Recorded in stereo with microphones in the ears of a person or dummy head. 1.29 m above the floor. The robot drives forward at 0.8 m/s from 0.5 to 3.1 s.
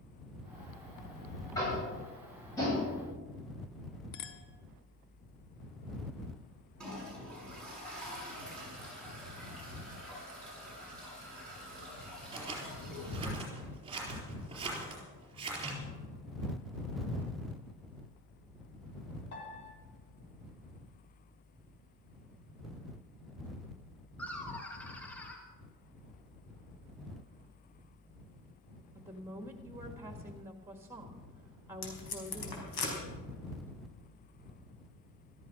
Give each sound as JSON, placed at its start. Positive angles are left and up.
{"t": 1.6, "sound": "tapping", "side_deg": 20, "distance_m": 9.0}
{"t": 4.1, "sound": "a clink", "side_deg": 60, "distance_m": 1.2}
{"t": 6.8, "sound": "a toilet flushing", "side_deg": 5, "distance_m": 7.0}
{"t": 12.3, "sound": "scissors", "side_deg": -30, "distance_m": 4.0}
{"t": 19.3, "sound": "a piano", "side_deg": 65, "distance_m": 4.0}
{"t": 24.2, "sound": "laughter", "side_deg": 10, "distance_m": 1.0}
{"t": 28.9, "sound": "a woman speaking", "side_deg": -15, "distance_m": 1.6}
{"t": 31.8, "sound": "tape being pulled", "side_deg": 65, "distance_m": 4.5}